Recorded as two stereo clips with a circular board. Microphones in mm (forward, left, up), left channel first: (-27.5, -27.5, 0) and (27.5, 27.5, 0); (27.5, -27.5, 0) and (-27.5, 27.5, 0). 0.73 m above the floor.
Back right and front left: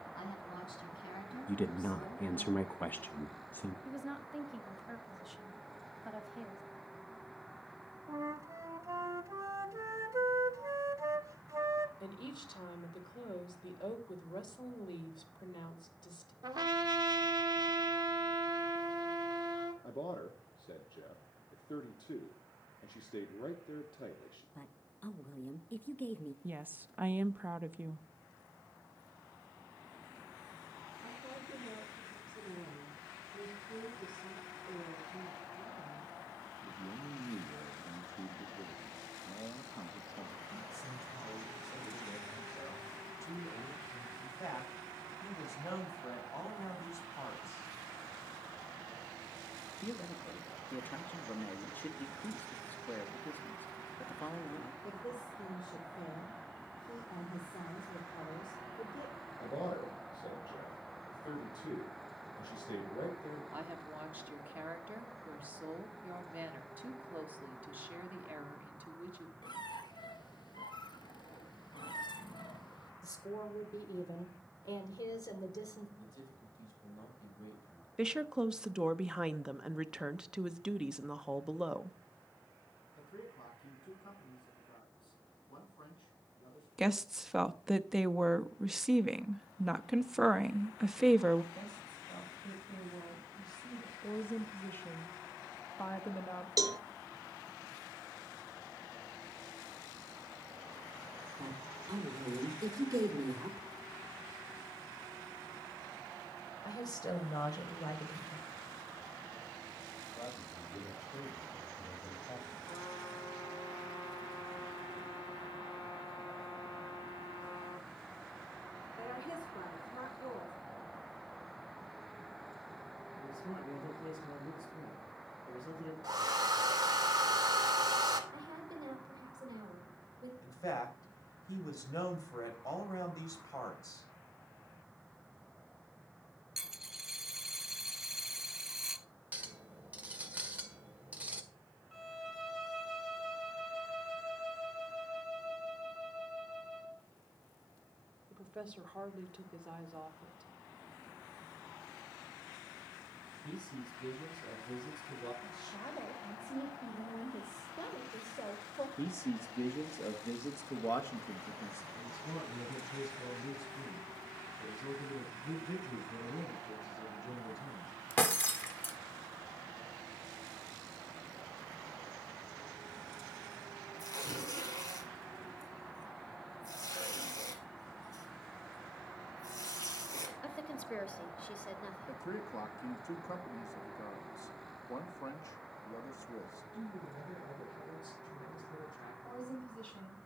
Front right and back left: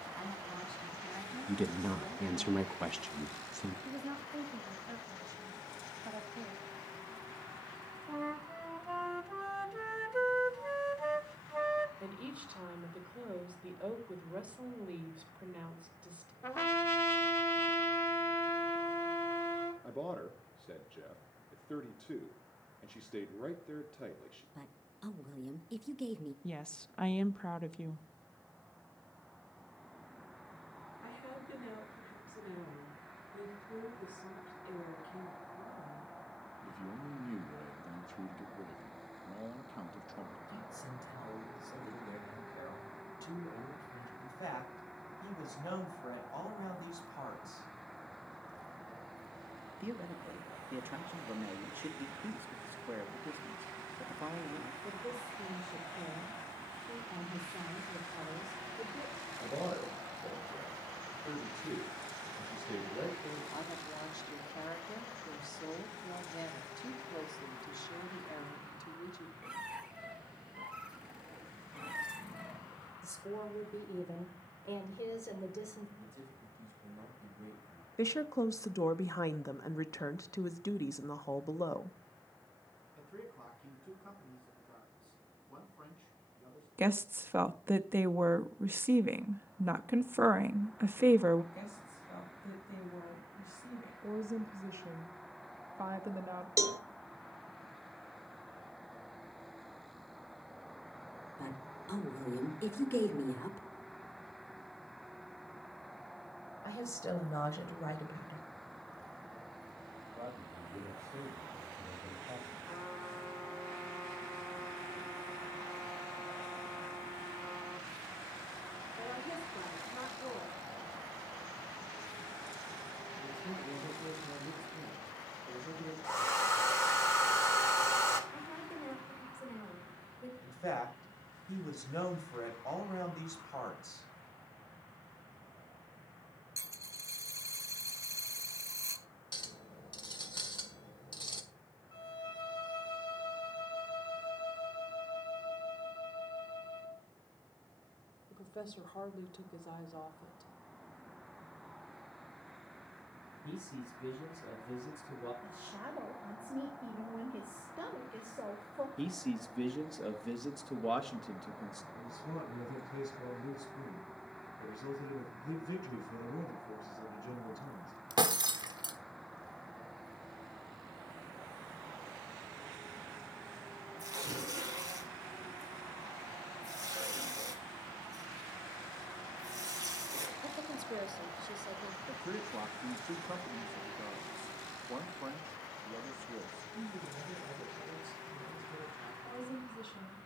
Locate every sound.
0.1 s a woman speaking: 120° right, 5.5 m
1.5 s a woman speaking: 155° right, 0.6 m
3.9 s a woman speaking: 130° left, 1.2 m
8.1 s a flute: 55° left, 0.7 m
12.0 s a woman speaking: 155° right, 2.5 m
16.4 s a trumpet: 10° left, 1.8 m
19.8 s a man speaking: 125° right, 1.2 m
24.6 s a woman speaking: 140° right, 0.7 m
26.4 s a woman speaking: 20° left, 0.5 m
31.0 s a woman speaking: 115° right, 10 m
36.6 s a man speaking: 125° right, 1.3 m
40.5 s a man speaking: 85° right, 4 m
44.2 s a man speaking: 85° right, 5.5 m
49.8 s a man speaking: 175° left, 1.1 m
54.8 s a woman speaking: 135° right, 1.9 m
59.4 s a man speaking: 105° right, 4.5 m
63.5 s a woman speaking: 20° right, 2.0 m
69.4 s a squeak: 150° right, 1.6 m
73.0 s a woman speaking: 100° right, 3 m
76.0 s a man speaking: 170° right, 5 m
78.0 s a woman speaking: 30° right, 0.8 m
83.0 s a man speaking: 120° right, 6 m
86.8 s a woman speaking: 125° left, 0.6 m
91.5 s a woman speaking: 100° right, 4.5 m
94.0 s a woman speaking: 175° left, 0.7 m
96.6 s a cowbell: 85° left, 0.9 m
101.4 s a woman speaking: 10° left, 2 m
106.6 s a woman speaking: 100° right, 3.5 m
110.2 s a man speaking: 175° right, 3 m
112.7 s a trumpet: 115° right, 6 m
119.0 s a woman speaking: 105° right, 9 m
123.2 s a man speaking: 65° right, 7.5 m
126.0 s a hair dryer: 10° left, 2.5 m
128.3 s a woman speaking: 15° left, 3 m
130.4 s a man speaking: 95° right, 3.5 m
136.6 s a dropped coin: 125° left, 0.6 m
139.3 s a clink: 25° right, 1.7 m
141.9 s a violin: 45° right, 2 m
148.3 s a woman speaking: 30° right, 1.9 m
153.4 s a man speaking: 105° right, 8 m
155.4 s a woman speaking: 155° right, 2.5 m
159.0 s a man speaking: 130° right, 1.2 m
161.9 s a man speaking: 90° right, 7.5 m
168.1 s breaking glass: 160° left, 1.0 m
174.0 s tearing paper: straight behind, 4 m
180.4 s a woman speaking: 155° left, 1.2 m
182.1 s a man speaking: 175° right, 0.9 m
186.7 s a man speaking: 115° right, 7.5 m
189.2 s a woman speaking: 60° right, 6 m